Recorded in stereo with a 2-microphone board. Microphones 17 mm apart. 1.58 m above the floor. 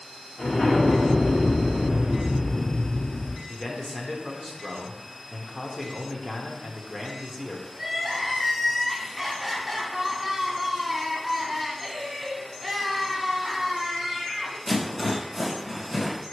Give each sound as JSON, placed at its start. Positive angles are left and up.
{"t": 0.4, "sound": "an explosion", "side_deg": 60, "distance_m": 1.9}
{"t": 3.5, "sound": "a man speaking", "side_deg": 20, "distance_m": 0.8}
{"t": 7.7, "sound": "crying", "side_deg": -5, "distance_m": 1.1}
{"t": 14.7, "sound": "a rattle", "side_deg": 0, "distance_m": 1.1}